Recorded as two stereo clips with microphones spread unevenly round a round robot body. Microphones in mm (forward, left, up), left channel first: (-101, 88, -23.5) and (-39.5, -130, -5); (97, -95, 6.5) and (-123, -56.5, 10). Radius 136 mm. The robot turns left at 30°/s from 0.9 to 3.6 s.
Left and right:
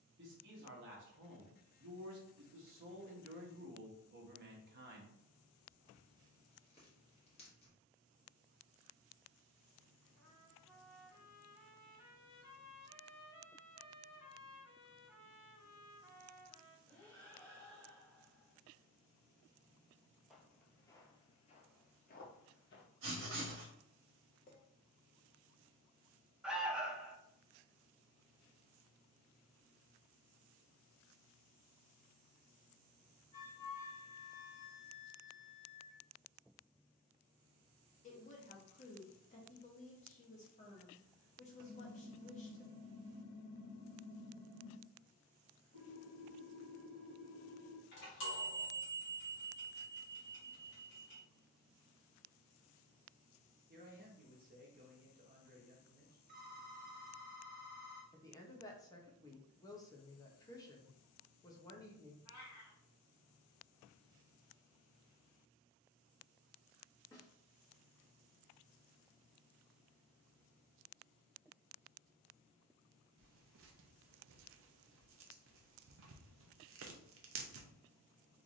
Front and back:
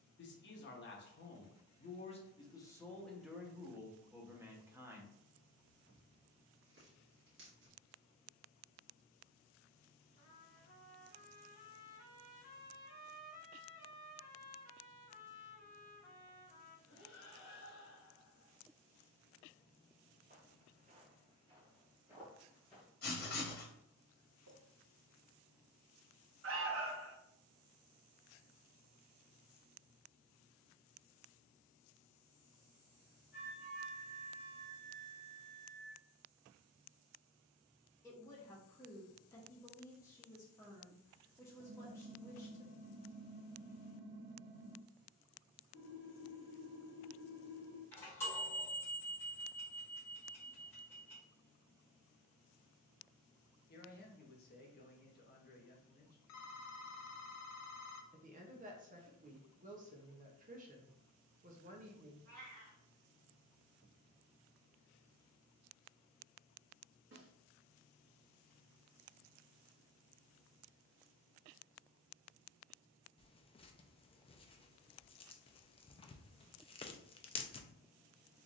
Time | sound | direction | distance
0.2 | a man speaking | 30° right | 1.1 m
5.7 | tearing paper | 160° left | 1.4 m
10.2 | a trumpet | 35° left | 1.7 m
16.9 | breathing | 30° left | 2 m
20.3 | footsteps | 160° right | 1.0 m
23.0 | writing | 40° right | 1.2 m
24.5 | a clink | 155° left | 1.2 m
26.4 | an alarm | 160° right | 0.7 m
33.3 | a flute | 85° left | 2 m
38.0 | a woman speaking | 60° left | 0.8 m
41.6 | typing on a keyboard | 125° left | 1.4 m
47.9 | a chime | 70° left | 1.4 m
53.7 | a man speaking | 30° right | 1.1 m
56.3 | a phone ringing | 20° right | 0.5 m
58.1 | a woman speaking | 160° left | 0.7 m
62.2 | a cat meowing | 105° left | 1.7 m
67.1 | a snare drum | 175° left | 1.4 m
73.2 | tearing paper | 70° right | 0.5 m